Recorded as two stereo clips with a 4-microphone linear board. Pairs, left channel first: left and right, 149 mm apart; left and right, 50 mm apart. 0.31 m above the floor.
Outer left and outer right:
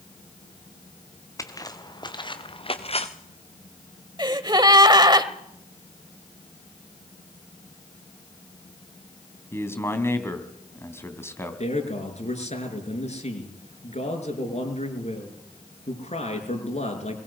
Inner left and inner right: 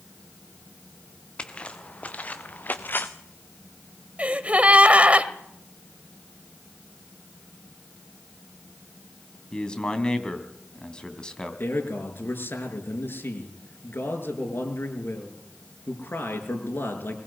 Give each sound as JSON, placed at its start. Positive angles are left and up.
{"t": 1.4, "sound": "footsteps", "side_deg": 20, "distance_m": 2.5}
{"t": 4.2, "sound": "a gasp", "side_deg": -30, "distance_m": 1.4}
{"t": 9.5, "sound": "a man speaking", "side_deg": 15, "distance_m": 3.0}
{"t": 11.6, "sound": "a man speaking", "side_deg": 50, "distance_m": 5.5}